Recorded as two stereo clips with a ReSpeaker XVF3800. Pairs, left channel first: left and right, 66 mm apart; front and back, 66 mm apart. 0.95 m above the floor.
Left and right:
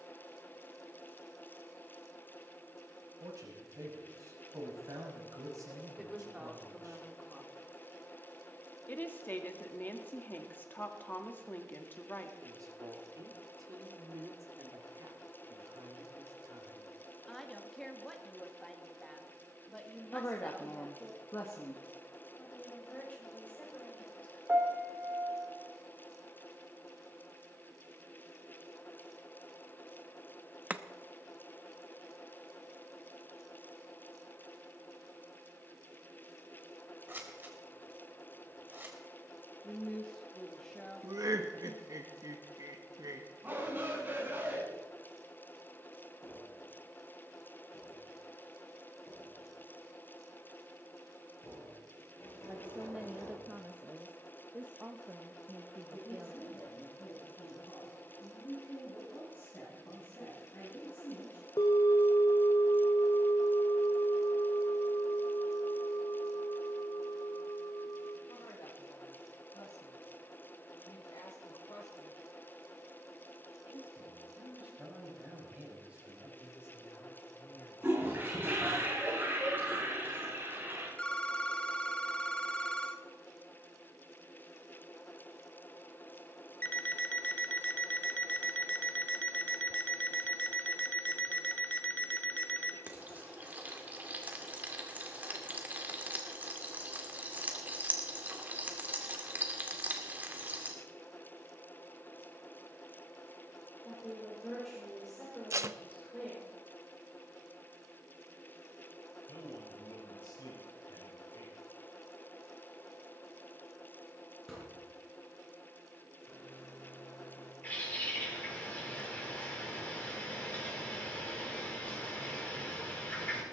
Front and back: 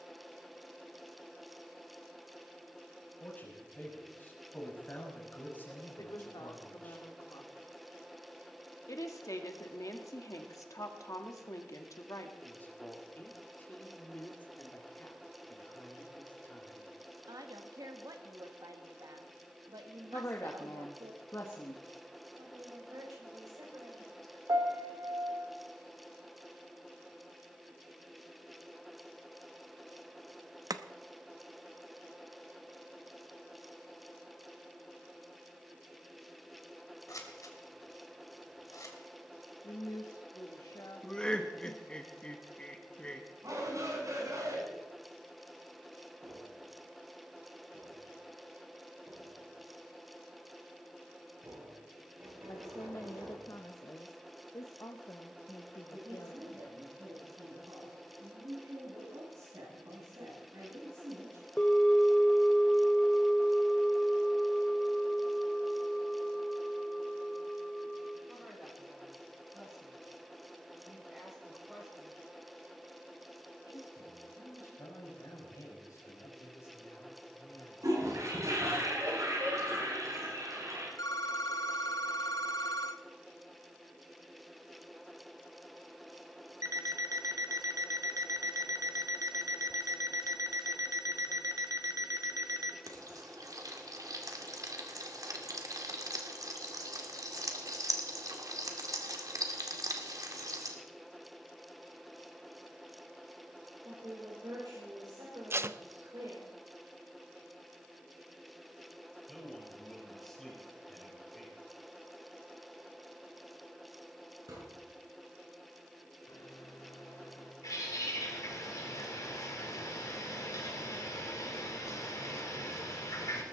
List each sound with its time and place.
3.2 s a man speaking: 60° right, 6 m
6.0 s a woman speaking: 10° right, 2.5 m
8.9 s a woman speaking: 30° left, 1.7 m
12.4 s a man speaking: 60° right, 2.5 m
17.3 s a woman speaking: 170° left, 1.3 m
20.1 s a woman speaking: 40° left, 1.4 m
22.4 s a woman speaking: 160° left, 5.5 m
24.5 s a piano: 155° right, 3 m
30.7 s chopping: 155° right, 0.6 m
37.1 s scissors: 30° right, 2.5 m
39.6 s a woman speaking: 10° left, 1.4 m
41.0 s laughter: 75° right, 1.3 m
43.4 s a shout: 150° right, 9 m
46.2 s tapping: 135° left, 8.5 m
52.5 s a woman speaking: 25° right, 0.8 m
55.9 s a man speaking: 145° left, 9.5 m
61.6 s a bell: 75° left, 1.2 m
68.3 s a woman speaking: 95° left, 4.5 m
73.7 s a man speaking: 25° right, 6 m
76.4 s a man speaking: 40° left, 3 m
77.8 s a toilet flushing: 150° right, 7 m
81.0 s a phone ringing: 15° left, 0.9 m
86.6 s an alarm clock: 155° left, 1.2 m
92.9 s frying: 155° right, 2 m
103.8 s a woman speaking: straight behind, 4 m
105.5 s tape being pulled: 130° right, 0.5 m
109.3 s a man speaking: 85° left, 4.5 m
114.5 s a thud: 175° left, 7 m
116.3 s a microwave: 30° left, 2 m
117.6 s a bird: 25° left, 4 m